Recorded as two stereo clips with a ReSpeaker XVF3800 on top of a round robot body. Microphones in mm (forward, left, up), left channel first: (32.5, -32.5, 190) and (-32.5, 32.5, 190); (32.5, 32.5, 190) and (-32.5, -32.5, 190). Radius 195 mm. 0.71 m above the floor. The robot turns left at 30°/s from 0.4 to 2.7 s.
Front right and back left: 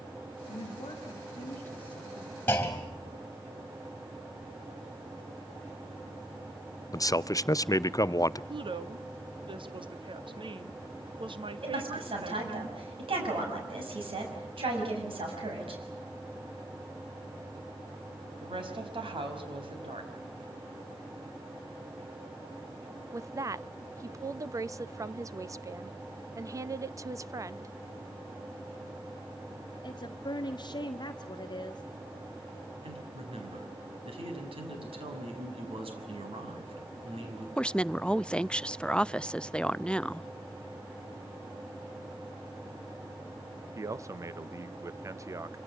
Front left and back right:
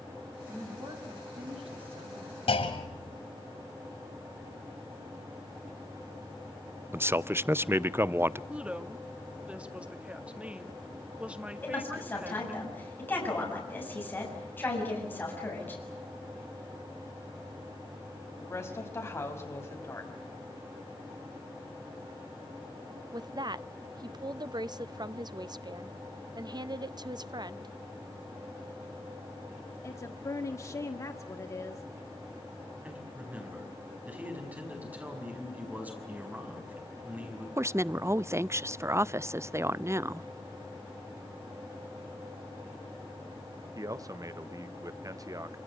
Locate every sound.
0.5 s a woman speaking: 75° right, 5 m; by 2.4 s 135° right, 5 m
2.5 s a clunk: 25° left, 3 m; by 3.2 s 20° left, 3 m
6.9 s a man speaking: 80° right, 0.8 m
8.5 s a woman speaking: 150° left, 2.0 m
11.6 s a woman speaking: 115° left, 7.5 m
18.4 s a woman speaking: 110° left, 5.5 m
23.1 s a woman speaking: 175° right, 0.8 m
29.8 s a woman speaking: 10° right, 1.4 m
32.8 s a man speaking: 150° left, 6.5 m
37.6 s a woman speaking: 115° right, 0.5 m
43.8 s a man speaking: 175° right, 0.9 m